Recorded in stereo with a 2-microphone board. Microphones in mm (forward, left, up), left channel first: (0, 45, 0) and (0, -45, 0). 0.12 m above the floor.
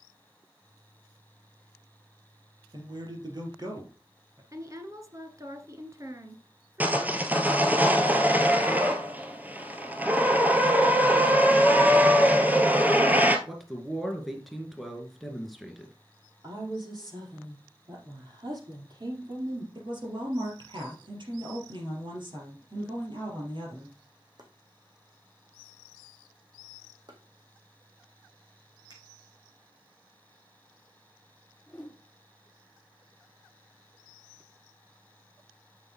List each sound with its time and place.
2.7 s a man speaking: 55° right (ahead or behind), 3 m; by 4.4 s 40° right (ahead or behind), 2.5 m
4.5 s a woman speaking: 35° right (ahead or behind), 1.5 m
6.8 s sawing: 20° right (ahead or behind), 1.2 m
13.5 s a man speaking: centre (ahead or behind), 1.9 m
16.4 s a woman speaking: 55° right (ahead or behind), 5 m
19.8 s a woman speaking: 60° right (ahead or behind), 3.5 m
24.4 s chopping: 50° right (ahead or behind), 2 m
28.9 s a finger snap: 50° right (ahead or behind), 5 m
31.7 s a whoosh: 5° left (ahead or behind), 5 m